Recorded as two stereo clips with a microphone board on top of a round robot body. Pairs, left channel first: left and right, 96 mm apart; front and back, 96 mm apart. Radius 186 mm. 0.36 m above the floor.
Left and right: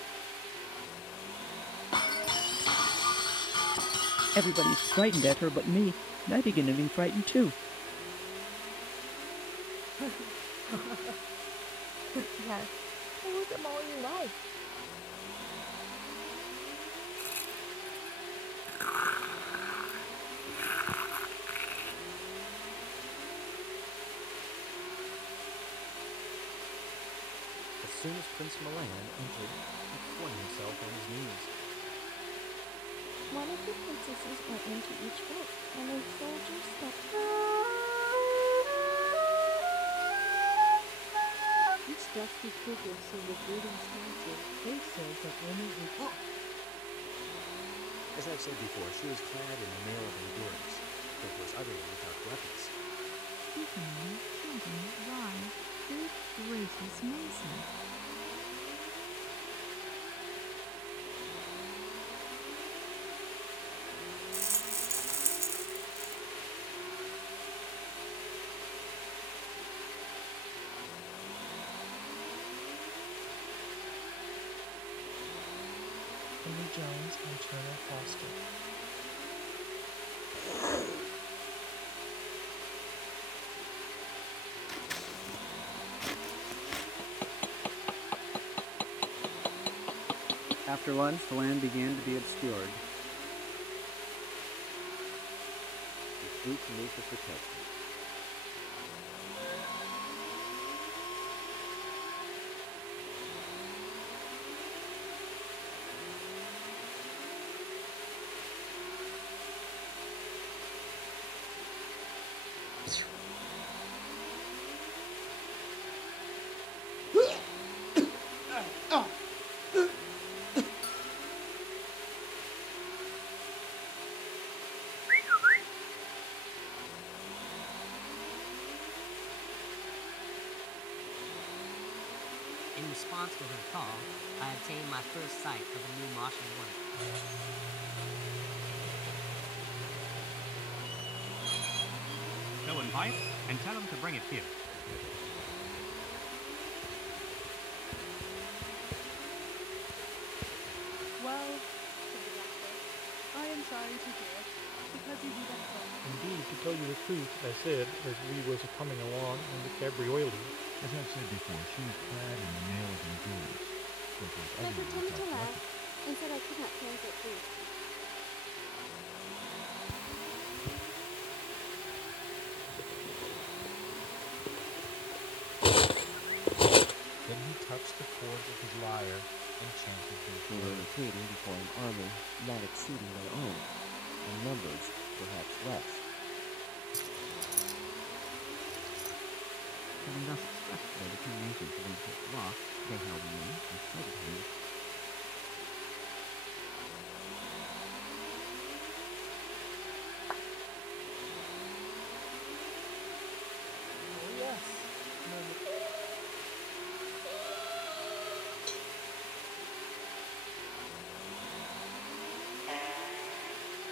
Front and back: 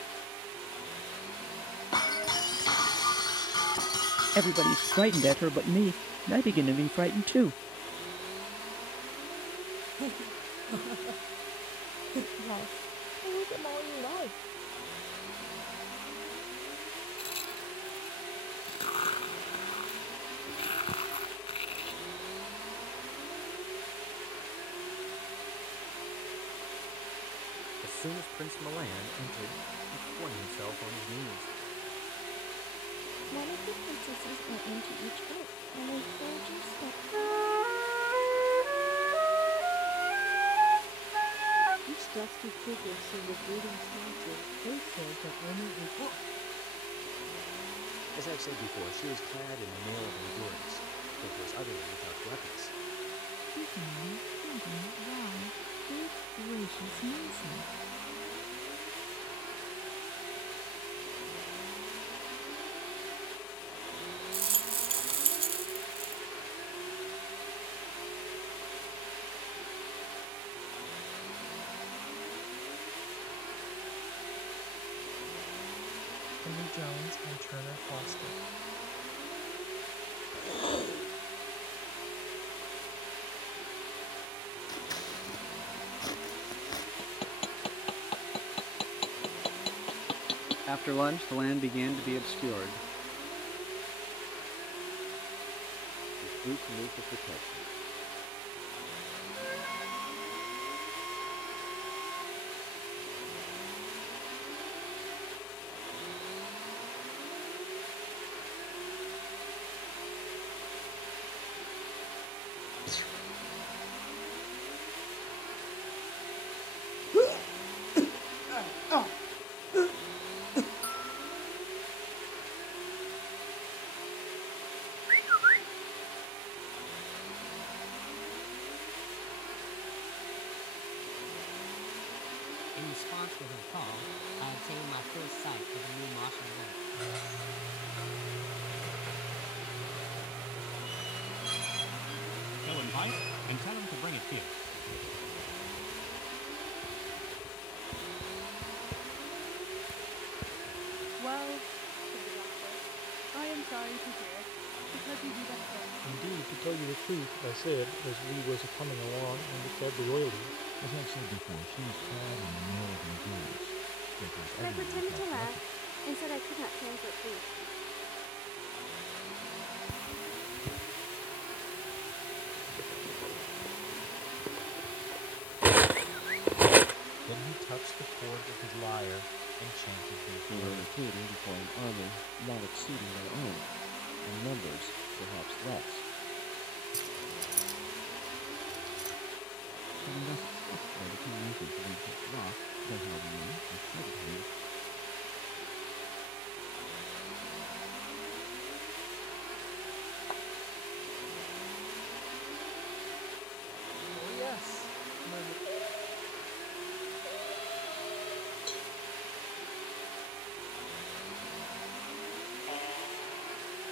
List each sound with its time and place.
1.9 s breaking glass: 50° left
4.3 s a man speaking: 140° left
10.0 s laughter: 160° right
12.4 s a woman speaking: 10° right
17.2 s a crack: 20° left
27.8 s a man speaking: 115° right
33.3 s a woman speaking: 10° right
37.1 s a flute: 115° right
41.9 s a woman speaking: 140° right
44.6 s a woman speaking: 40° left
46.0 s a shout: 5° right
48.1 s a man speaking: 40° left
53.5 s a woman speaking: 25° right
64.3 s a rattle: 155° right
76.4 s a woman speaking: 60° right
80.3 s a whoosh: 30° left
84.7 s scissors: 5° left
87.0 s hammering: 15° left
90.7 s a man speaking: 65° right
96.2 s a man speaking: 35° left
99.3 s a flute: 85° left
112.9 s a gunshot: 45° right
117.1 s a shout: 10° right
120.8 s a bell: 75° left
125.1 s a bird: 155° right
132.8 s a man speaking: 5° left
136.9 s a squeak: 95° right
142.7 s a man speaking: 10° right
144.7 s writing: 5° right
151.2 s a woman speaking: 130° left
156.0 s a man speaking: 20° right
160.8 s a man speaking: 15° right
164.6 s a woman speaking: 60° left
169.9 s cutlery clinking: 110° left
175.9 s a bird: 65° left
177.3 s a man speaking: 45° left
180.5 s a man speaking: 25° left
186.9 s keys jangling: 135° right
190.1 s a man speaking: 10° left
200.3 s a clap: 15° left
204.1 s a woman speaking: 50° right
205.7 s singing: 5° right
208.7 s a cowbell: 10° left
212.7 s a buzzer: 10° right